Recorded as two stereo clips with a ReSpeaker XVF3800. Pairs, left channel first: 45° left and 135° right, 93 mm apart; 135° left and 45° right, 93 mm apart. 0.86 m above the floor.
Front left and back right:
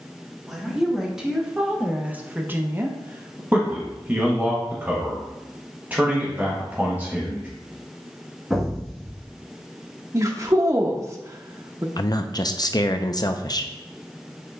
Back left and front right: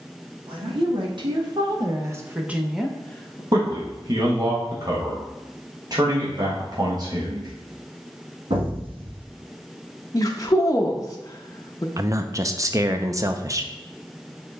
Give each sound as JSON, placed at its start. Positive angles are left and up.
{"t": 0.5, "sound": "a woman speaking", "azimuth_deg": -50, "distance_m": 1.7}
{"t": 3.5, "sound": "a man speaking", "azimuth_deg": -70, "distance_m": 1.3}
{"t": 8.5, "sound": "an explosion", "azimuth_deg": -45, "distance_m": 2.0}
{"t": 10.1, "sound": "a woman speaking", "azimuth_deg": 175, "distance_m": 0.7}
{"t": 12.0, "sound": "a man speaking", "azimuth_deg": 5, "distance_m": 0.5}